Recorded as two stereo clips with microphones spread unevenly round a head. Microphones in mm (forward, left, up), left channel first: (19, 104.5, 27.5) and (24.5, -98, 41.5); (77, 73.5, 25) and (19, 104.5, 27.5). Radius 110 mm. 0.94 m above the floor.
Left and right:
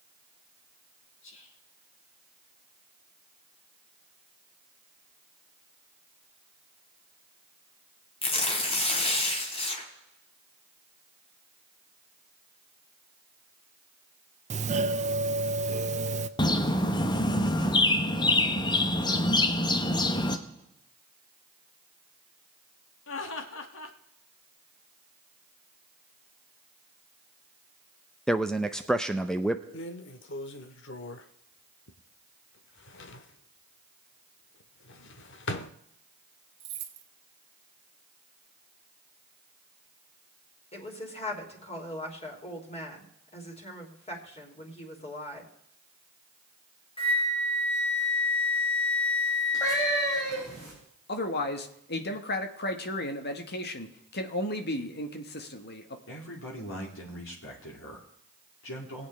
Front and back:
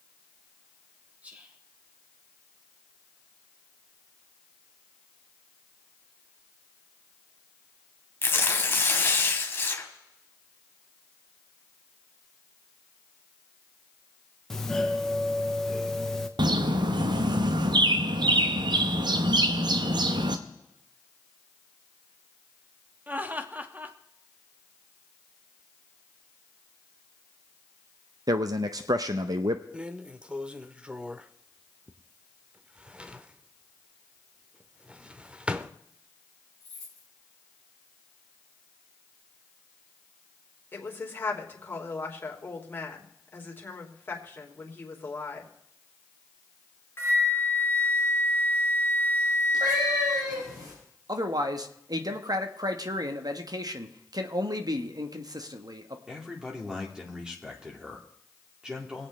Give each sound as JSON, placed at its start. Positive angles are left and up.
{"t": 1.2, "sound": "whispering", "azimuth_deg": 85, "distance_m": 2.5}
{"t": 8.2, "sound": "tearing paper", "azimuth_deg": 30, "distance_m": 1.9}
{"t": 14.5, "sound": "a doorbell", "azimuth_deg": -95, "distance_m": 0.7}
{"t": 16.4, "sound": "a bird", "azimuth_deg": 160, "distance_m": 0.6}
{"t": 23.1, "sound": "laughter", "azimuth_deg": 90, "distance_m": 1.7}
{"t": 28.3, "sound": "a man speaking", "azimuth_deg": 175, "distance_m": 0.5}
{"t": 29.7, "sound": "a drawer", "azimuth_deg": 90, "distance_m": 0.7}
{"t": 36.6, "sound": "keys jangling", "azimuth_deg": -90, "distance_m": 1.2}
{"t": 40.7, "sound": "a woman speaking", "azimuth_deg": 30, "distance_m": 3.0}
{"t": 47.0, "sound": "a flute", "azimuth_deg": 25, "distance_m": 2.0}
{"t": 49.5, "sound": "a cat meowing", "azimuth_deg": 170, "distance_m": 5.0}
{"t": 51.1, "sound": "a man speaking", "azimuth_deg": 130, "distance_m": 1.2}
{"t": 56.1, "sound": "a man speaking", "azimuth_deg": 75, "distance_m": 2.0}